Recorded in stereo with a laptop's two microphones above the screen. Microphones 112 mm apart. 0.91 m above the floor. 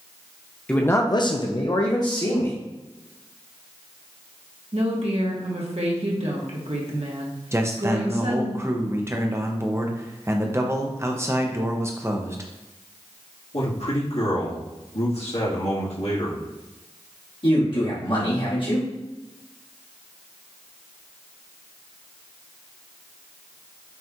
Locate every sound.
0.7 s a man speaking: 10° left (ahead or behind), 0.6 m; by 2.6 s 35° left (ahead or behind), 1.5 m
4.7 s a woman speaking: 65° right (ahead or behind), 1.1 m
7.5 s a man speaking: 25° right (ahead or behind), 0.5 m
13.5 s a man speaking: 60° left (ahead or behind), 1.6 m
17.4 s a man speaking: 50° left (ahead or behind), 1.6 m